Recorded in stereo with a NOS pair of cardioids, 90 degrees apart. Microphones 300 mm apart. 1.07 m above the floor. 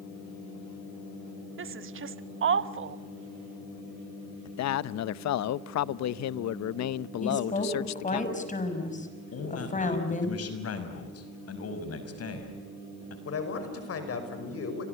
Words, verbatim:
This is just awful. That, another fellow, probably him who had remained below to search the captain. Sternness, all a frown commission wrangles, and all the next day. What I wanted to find out from you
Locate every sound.
1.6 s a woman speaking: 45° right, 1.1 m
4.5 s a man speaking: 60° left, 0.9 m
7.2 s a woman speaking: 25° left, 6 m
9.3 s a man speaking: 50° left, 6 m
13.2 s a man speaking: 50° left, 5.5 m